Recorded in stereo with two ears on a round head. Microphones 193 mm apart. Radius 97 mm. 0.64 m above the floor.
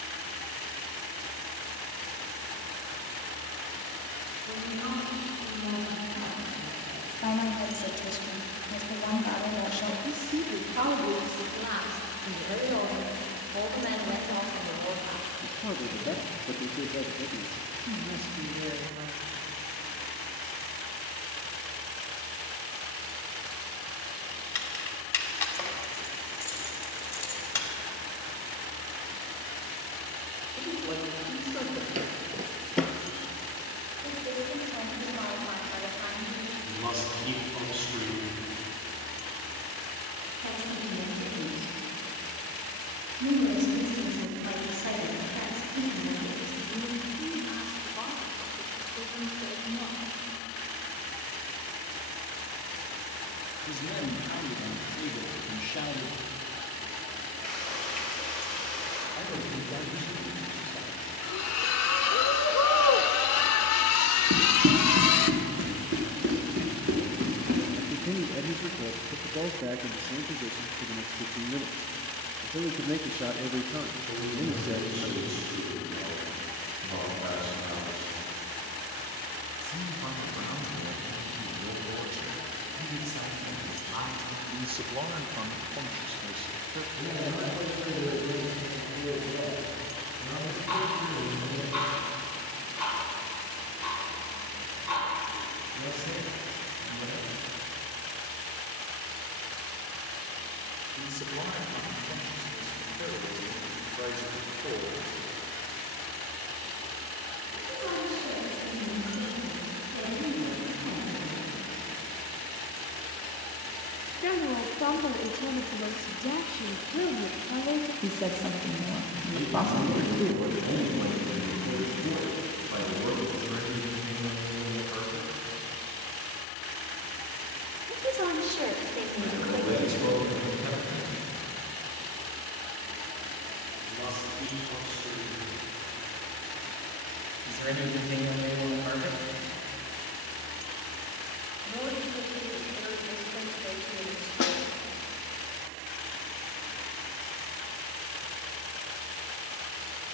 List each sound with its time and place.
4.5 s a woman speaking: 65° right (ahead or behind), 5.5 m
7.2 s a woman speaking: 40° left (ahead or behind), 1.3 m
10.0 s a woman speaking: 40° right (ahead or behind), 1.3 m
11.4 s a woman speaking: 45° right (ahead or behind), 2 m
15.4 s a man speaking: 15° left (ahead or behind), 0.9 m
17.9 s a woman speaking: 25° right (ahead or behind), 1.2 m
24.6 s keys jangling: 10° left (ahead or behind), 2 m
30.6 s a woman speaking: 5° right (ahead or behind), 2 m
31.9 s footsteps: 40° right (ahead or behind), 0.9 m; by 33.0 s 10° left (ahead or behind), 1.0 m
34.0 s a woman speaking: 20° right (ahead or behind), 3.5 m
36.6 s a man speaking: 25° right (ahead or behind), 4.5 m
40.4 s a woman speaking: 80° right, 4 m
46.7 s a woman speaking: centre (ahead or behind), 1.8 m
53.7 s a man speaking: 45° left (ahead or behind), 1.4 m
57.4 s frying: 5° left (ahead or behind), 7 m
59.1 s a man speaking: 10° left (ahead or behind), 2 m
61.2 s a splash: 85° left, 0.7 m
64.3 s running footsteps: 70° right (ahead or behind), 1.7 m; by 67.6 s 40° right (ahead or behind), 4 m
67.8 s a man speaking: 10° right (ahead or behind), 0.6 m
74.1 s a man speaking: 50° right (ahead or behind), 4.5 m
79.6 s a man speaking: 70° right (ahead or behind), 2.5 m
84.5 s a man speaking: 25° right (ahead or behind), 0.8 m
87.0 s a man speaking: 15° right (ahead or behind), 7 m
90.7 s ticking: 5° right (ahead or behind), 6.5 m
95.7 s a man speaking: 75° right (ahead or behind), 4 m
100.9 s a man speaking: 35° right (ahead or behind), 2.5 m
107.5 s a woman speaking: 75° right (ahead or behind), 5.5 m
114.2 s a woman speaking: 40° left (ahead or behind), 0.9 m
118.0 s a woman speaking: 5° right (ahead or behind), 1.0 m
119.3 s a man speaking: 70° right (ahead or behind), 3.5 m
123.3 s a man speaking: 10° right (ahead or behind), 5 m
127.9 s a woman speaking: 35° right (ahead or behind), 1.7 m
129.2 s a man speaking: 85° right, 5.5 m
133.8 s a man speaking: 45° right (ahead or behind), 4.5 m
137.4 s a man speaking: 45° right (ahead or behind), 3 m
141.7 s a woman speaking: 5° right (ahead or behind), 3.5 m
144.4 s a snare drum: 55° left (ahead or behind), 0.5 m